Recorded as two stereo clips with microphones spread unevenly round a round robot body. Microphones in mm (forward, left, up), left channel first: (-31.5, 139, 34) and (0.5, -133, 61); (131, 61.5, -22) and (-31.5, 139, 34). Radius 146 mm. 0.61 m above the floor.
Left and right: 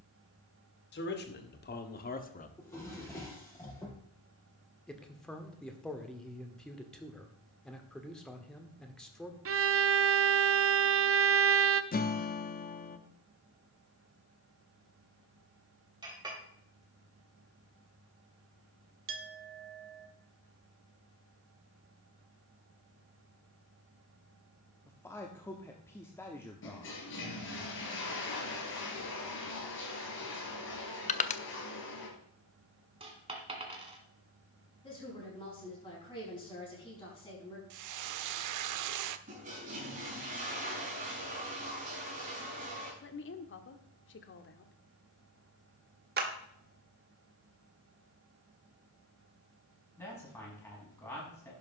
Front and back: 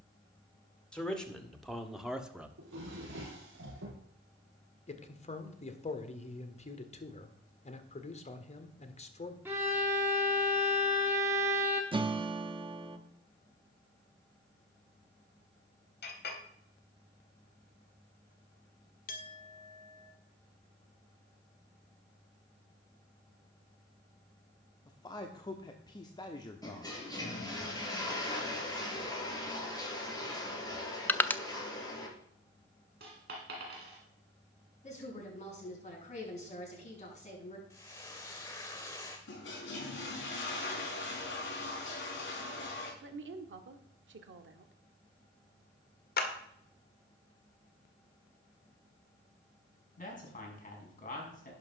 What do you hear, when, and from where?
0.9 s a man speaking: 50° left, 2.5 m; by 2.5 s 55° left, 1.3 m
2.6 s a drawer: straight behind, 4.5 m
4.9 s a man speaking: 10° left, 1.7 m
9.4 s a violin: 110° right, 0.9 m
11.9 s a guitar: 85° left, 1.1 m
16.0 s a clink: 5° right, 2.5 m
19.1 s a clink: 40° right, 1.1 m
24.9 s a man speaking: 20° left, 1.1 m
26.6 s a toilet flushing: 45° left, 4 m
31.1 s crushing: 40° left, 0.7 m
33.0 s a dropped coin: 155° right, 1.8 m
34.8 s a woman speaking: 25° left, 6 m
37.7 s frying: 110° right, 0.7 m
39.3 s a toilet flushing: 20° right, 5.5 m
43.0 s a woman speaking: 135° left, 1.4 m
46.2 s a clap: 25° right, 1.9 m
50.0 s a man speaking: 15° left, 5 m